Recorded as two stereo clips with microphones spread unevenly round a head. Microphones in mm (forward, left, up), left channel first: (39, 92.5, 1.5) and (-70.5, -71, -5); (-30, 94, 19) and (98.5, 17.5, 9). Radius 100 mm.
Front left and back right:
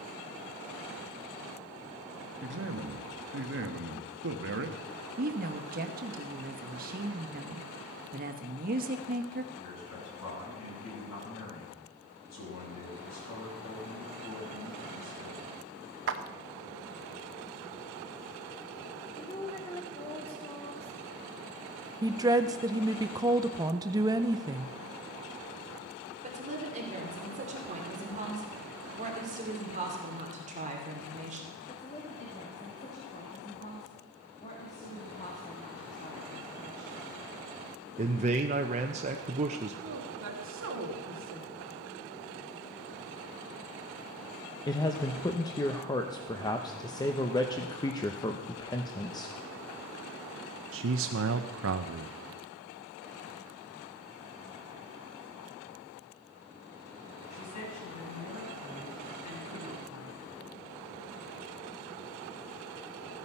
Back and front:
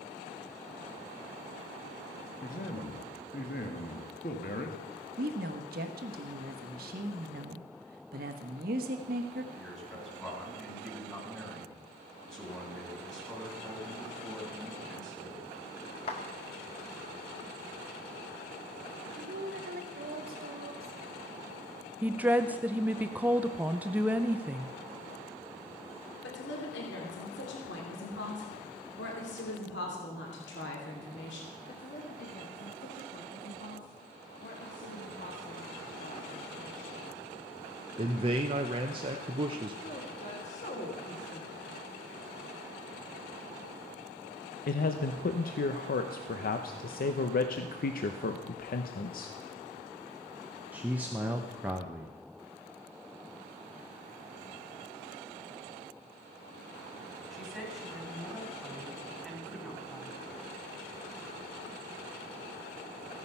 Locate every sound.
2.4 s a man speaking: 160° right, 1.4 m
5.2 s a woman speaking: 75° right, 1.0 m
9.5 s a man speaking: 65° left, 7 m
16.1 s a clap: 150° right, 1.0 m
19.1 s a woman speaking: 10° right, 2.5 m
22.0 s a woman speaking: 85° right, 0.6 m
26.2 s a woman speaking: straight behind, 3 m
31.7 s a woman speaking: 115° left, 2 m
38.0 s a man speaking: 75° right, 0.6 m
39.8 s a woman speaking: 150° right, 2.5 m
44.7 s a man speaking: 125° left, 0.8 m
50.7 s a man speaking: 110° right, 0.6 m
57.3 s a woman speaking: 60° left, 7.5 m